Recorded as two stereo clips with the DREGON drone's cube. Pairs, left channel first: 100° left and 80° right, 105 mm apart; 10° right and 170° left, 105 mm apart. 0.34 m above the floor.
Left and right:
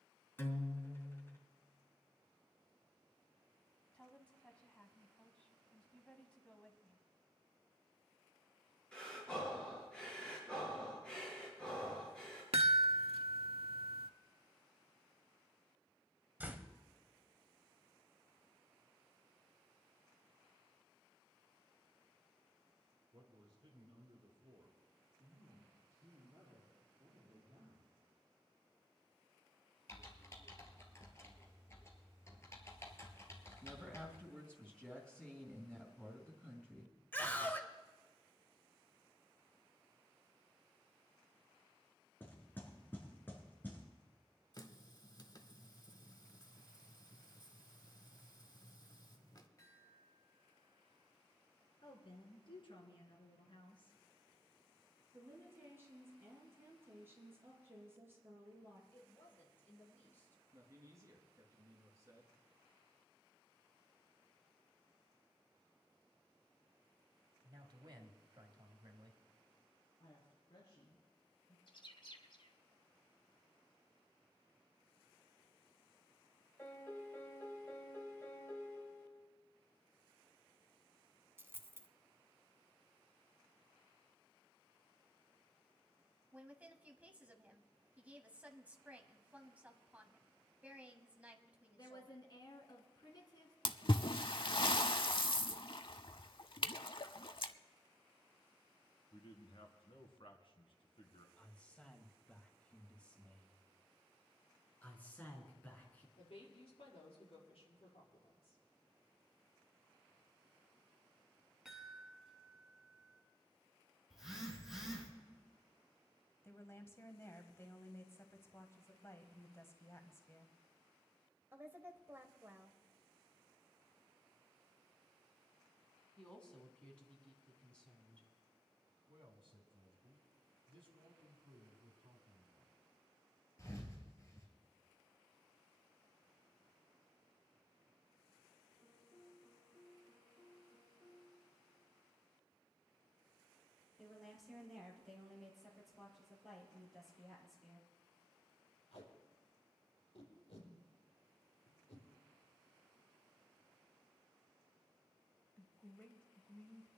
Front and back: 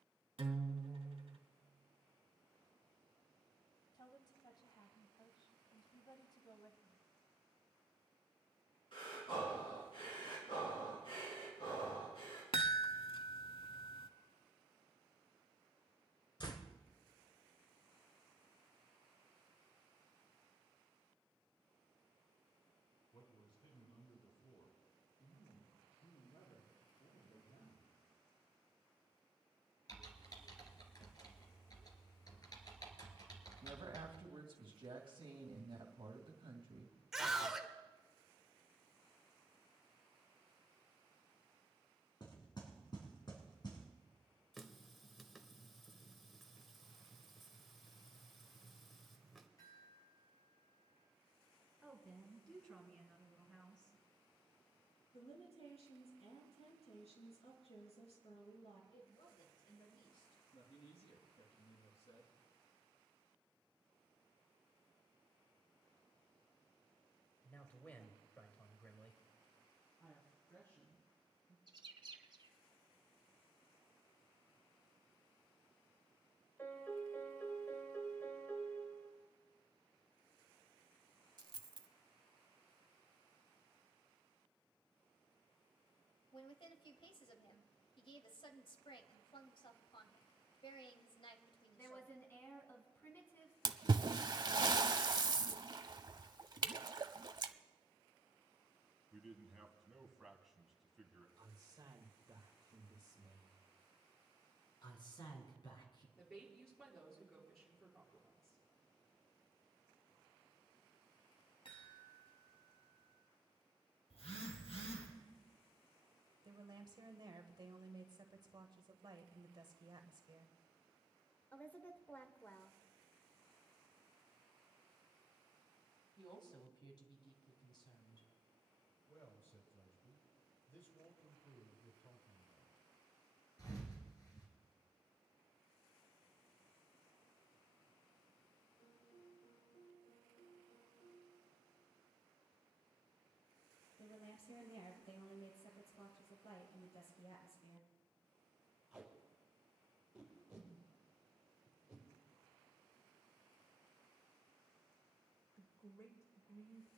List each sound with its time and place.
0.4 s a guitar: 165° left, 1.9 m
3.9 s a woman speaking: 25° left, 1.8 m
8.9 s breathing: 20° left, 6 m
12.5 s a chime: 45° right, 0.6 m
16.4 s a door slam: 10° right, 1.2 m
23.1 s a man speaking: 35° right, 3.5 m
25.2 s a man speaking: 20° right, 5.5 m
29.9 s typing on a keyboard: 40° left, 2.5 m
33.6 s a woman speaking: straight behind, 2 m
37.1 s a scream: 90° left, 1.5 m
42.2 s knocking: 30° left, 3.5 m
44.5 s a running tap: 75° left, 1.1 m
49.6 s a chime: 45° left, 5.5 m
51.8 s a woman speaking: 70° left, 3.5 m
55.1 s a woman speaking: 15° right, 5 m
58.9 s a woman speaking: 30° left, 4.5 m
60.5 s a man speaking: 20° right, 3.5 m
67.4 s a man speaking: 80° right, 2.0 m
70.0 s a woman speaking: 50° left, 5 m
71.7 s a bird: 130° left, 1.2 m
76.6 s a piano: 45° left, 1.6 m
81.4 s a dropped coin: 145° right, 0.8 m
86.3 s a woman speaking: 5° right, 1.5 m
91.8 s a woman speaking: 55° left, 3 m
93.7 s a splash: 130° left, 0.6 m
99.1 s a man speaking: 80° left, 2 m
101.4 s a man speaking: 175° left, 1.8 m
104.8 s a man speaking: 30° left, 4 m
106.2 s a woman speaking: 75° left, 6 m
111.7 s a chime: 5° left, 2.5 m
114.1 s a phone buzzing: 5° left, 3.5 m
116.4 s a woman speaking: 155° left, 1.3 m
121.5 s a woman speaking: 60° right, 1.2 m
126.2 s a woman speaking: 25° left, 3 m
129.1 s a man speaking: 70° right, 2 m
133.6 s a thud: 40° left, 2.5 m
138.8 s a piano: 5° right, 7 m
144.0 s a woman speaking: 10° left, 5.5 m
148.9 s tape being pulled: 85° left, 4.5 m
155.6 s a woman speaking: 30° left, 1.2 m